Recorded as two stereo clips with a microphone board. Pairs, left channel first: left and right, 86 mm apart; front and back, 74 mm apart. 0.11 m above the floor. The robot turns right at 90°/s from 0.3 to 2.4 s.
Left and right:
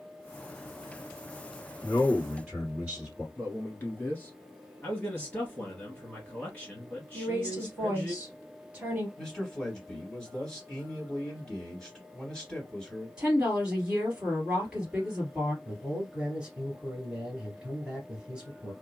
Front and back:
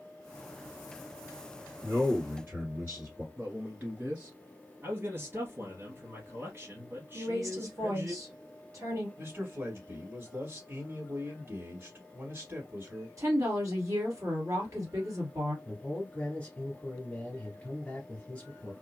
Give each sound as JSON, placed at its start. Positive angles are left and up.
{"t": 1.8, "sound": "a man speaking", "azimuth_deg": 150, "distance_m": 1.9}
{"t": 3.4, "sound": "a man speaking", "azimuth_deg": 135, "distance_m": 1.7}
{"t": 4.8, "sound": "a man speaking", "azimuth_deg": 145, "distance_m": 2.0}
{"t": 7.1, "sound": "a woman speaking", "azimuth_deg": -160, "distance_m": 2.0}
{"t": 9.2, "sound": "a man speaking", "azimuth_deg": 165, "distance_m": 2.0}
{"t": 13.2, "sound": "a woman speaking", "azimuth_deg": -170, "distance_m": 2.0}
{"t": 15.7, "sound": "a man speaking", "azimuth_deg": -35, "distance_m": 1.3}